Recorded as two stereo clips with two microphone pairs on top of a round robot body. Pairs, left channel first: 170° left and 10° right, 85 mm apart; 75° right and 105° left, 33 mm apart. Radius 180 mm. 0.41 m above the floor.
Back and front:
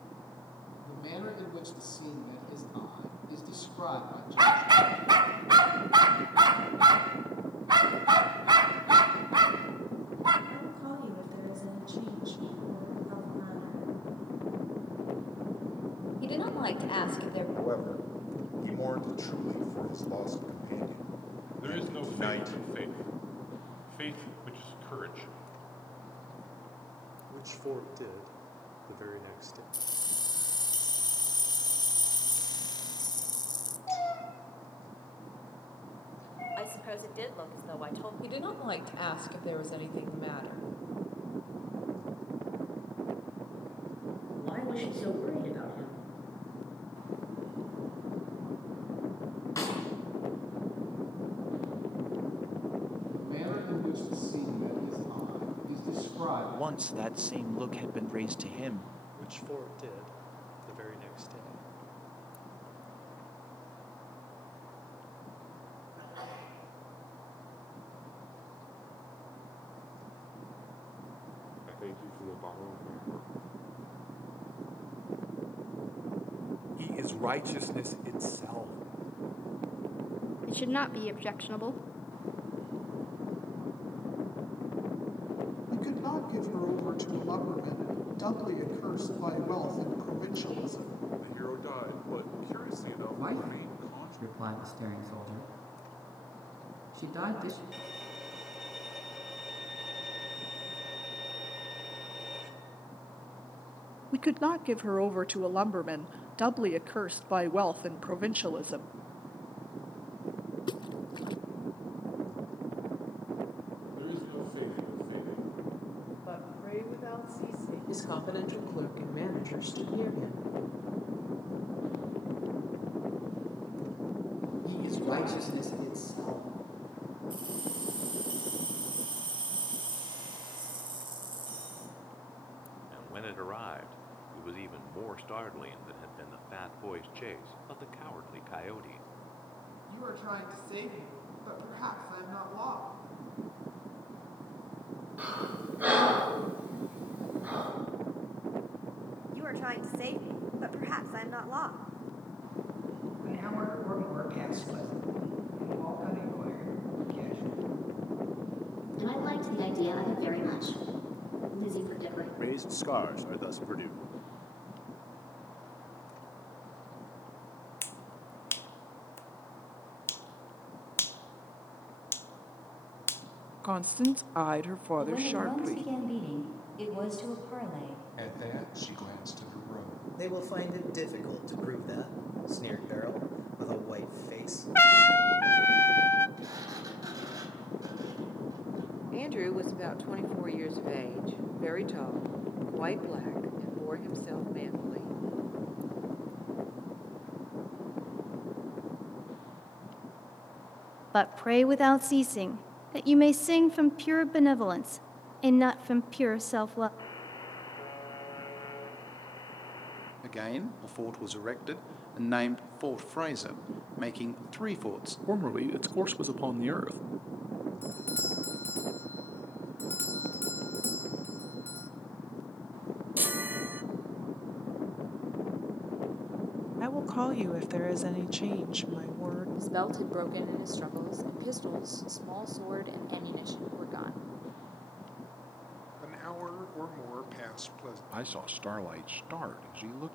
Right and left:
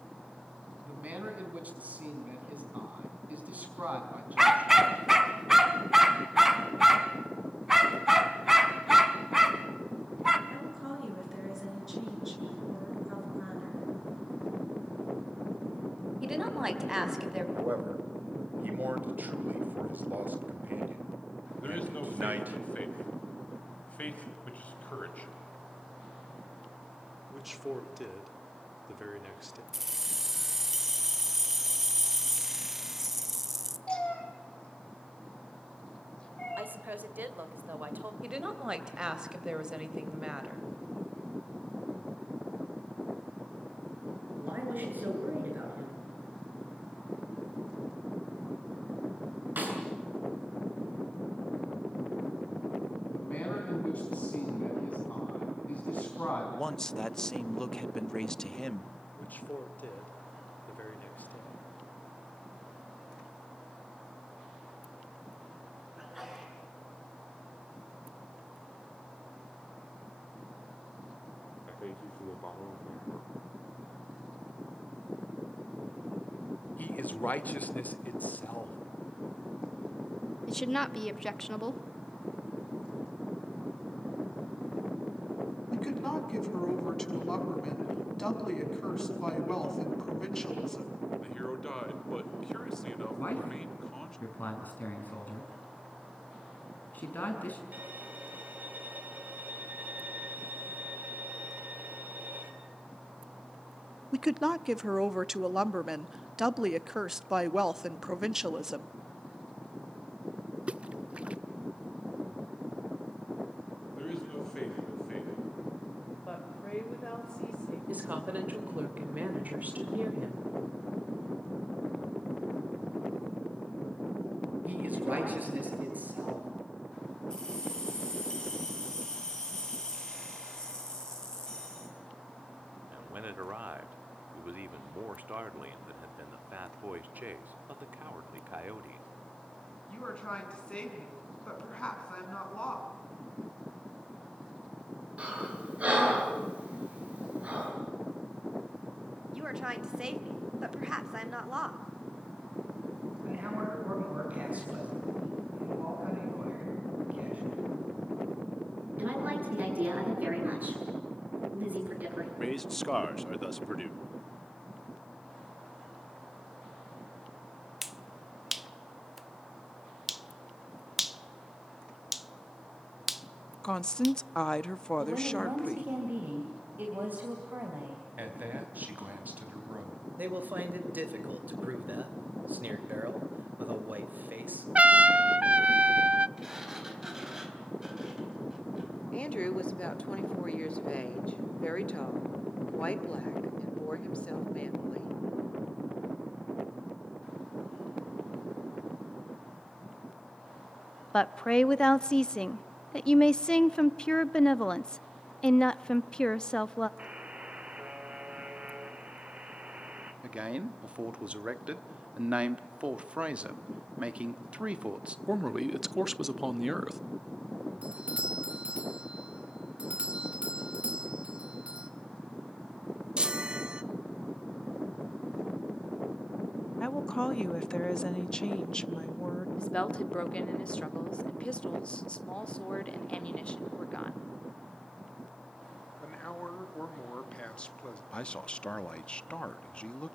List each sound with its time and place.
0.8 s a man speaking: 140° left, 5 m
4.4 s a dog barking: 25° left, 1.3 m
10.5 s a woman speaking: 20° left, 9 m
16.2 s a woman speaking: straight behind, 4 m
17.6 s a man speaking: 125° left, 3 m
21.6 s a man speaking: 115° right, 3.5 m
27.3 s a man speaking: 20° left, 1.8 m
29.7 s keys jangling: 175° right, 1.2 m
33.9 s a cat meowing: 135° right, 4 m
36.6 s a woman speaking: 100° left, 2.5 m
38.2 s a woman speaking: 170° left, 2.5 m
44.4 s a woman speaking: 90° left, 9.5 m
49.6 s a snare drum: 120° left, 7.5 m
53.1 s a man speaking: 30° right, 4.5 m
56.5 s a man speaking: 45° right, 0.8 m
59.2 s a man speaking: 85° right, 2 m
66.0 s a sneeze: 20° left, 7 m
71.7 s a man speaking: 120° right, 2 m
76.8 s a man speaking: 65° right, 2 m
80.5 s a woman speaking: 135° right, 1.4 m
85.7 s a woman speaking: 150° right, 5.5 m
91.2 s a man speaking: 145° right, 2.5 m
93.2 s a man speaking: 50° right, 6 m
97.7 s a violin: 75° left, 3.5 m
104.1 s a woman speaking: 35° left, 0.8 m
110.7 s a splash: 155° left, 0.6 m
113.9 s a man speaking: straight ahead, 8.5 m
116.3 s a woman speaking: 140° right, 2.5 m
117.9 s a woman speaking: 130° left, 3 m
124.7 s a man speaking: 135° left, 8.5 m
127.3 s keys jangling: 10° right, 9.5 m
132.9 s a man speaking: 100° left, 1.3 m
139.9 s a woman speaking: 20° right, 5 m
145.2 s breathing: 60° left, 10 m
149.3 s a woman speaking: 40° left, 2 m
153.2 s a man speaking: 65° left, 6.5 m
159.0 s a woman speaking: 125° left, 8 m
162.4 s a man speaking: 150° right, 1.0 m
167.8 s a finger snap: 175° right, 0.9 m
173.6 s a woman speaking: 45° right, 0.8 m
175.0 s a woman speaking: 85° left, 3.5 m
178.2 s a man speaking: 130° left, 4 m
180.2 s a man speaking: 120° left, 3 m
184.8 s a trumpet: 120° left, 0.6 m
186.4 s a sliding door: 30° left, 4 m
189.1 s a woman speaking: 115° right, 2 m
201.1 s a woman speaking: 85° right, 0.8 m
207.0 s a buzzer: 150° left, 2 m
210.2 s a man speaking: 75° left, 1.3 m
215.3 s a man speaking: 30° left, 0.9 m
217.8 s a doorbell: 120° left, 1.9 m
223.2 s a chime: 50° left, 1.0 m
226.8 s a woman speaking: 75° right, 1.1 m
229.6 s a woman speaking: 30° right, 1.5 m
236.0 s a man speaking: 100° right, 1.5 m
238.1 s a man speaking: 60° right, 0.9 m